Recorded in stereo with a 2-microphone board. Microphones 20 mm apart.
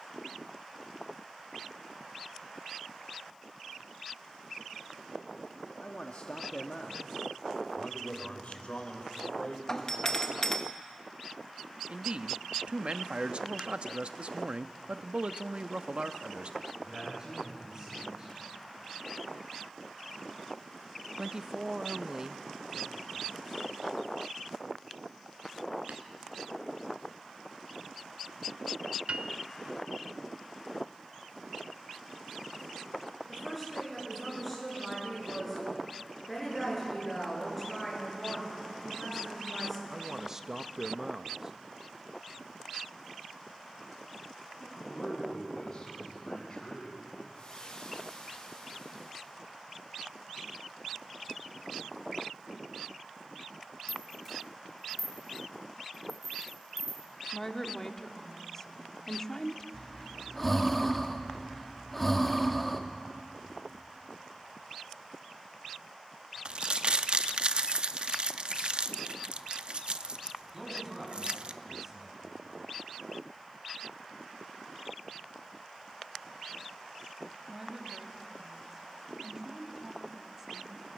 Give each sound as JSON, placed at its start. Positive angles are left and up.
{"t": 5.8, "sound": "a man speaking", "side_deg": 60, "distance_m": 1.3}
{"t": 7.8, "sound": "a man speaking", "side_deg": 65, "distance_m": 4.0}
{"t": 9.7, "sound": "a doorbell", "side_deg": 20, "distance_m": 1.7}
{"t": 11.9, "sound": "a man speaking", "side_deg": -55, "distance_m": 0.8}
{"t": 16.8, "sound": "a man speaking", "side_deg": -30, "distance_m": 8.5}
{"t": 21.2, "sound": "a woman speaking", "side_deg": -30, "distance_m": 0.5}
{"t": 25.9, "sound": "tapping", "side_deg": -75, "distance_m": 2.5}
{"t": 29.1, "sound": "a piano", "side_deg": -55, "distance_m": 0.8}
{"t": 33.3, "sound": "a woman speaking", "side_deg": 0, "distance_m": 9.5}
{"t": 39.9, "sound": "a man speaking", "side_deg": -25, "distance_m": 0.7}
{"t": 44.6, "sound": "a man speaking", "side_deg": 30, "distance_m": 7.5}
{"t": 47.3, "sound": "frying", "side_deg": 35, "distance_m": 8.0}
{"t": 53.9, "sound": "a rattle", "side_deg": 10, "distance_m": 4.0}
{"t": 57.3, "sound": "a woman speaking", "side_deg": 20, "distance_m": 1.4}
{"t": 59.7, "sound": "breathing", "side_deg": 5, "distance_m": 1.6}
{"t": 66.5, "sound": "crumpling", "side_deg": -50, "distance_m": 0.6}
{"t": 70.5, "sound": "a man speaking", "side_deg": -15, "distance_m": 5.5}
{"t": 77.5, "sound": "a woman speaking", "side_deg": -20, "distance_m": 1.8}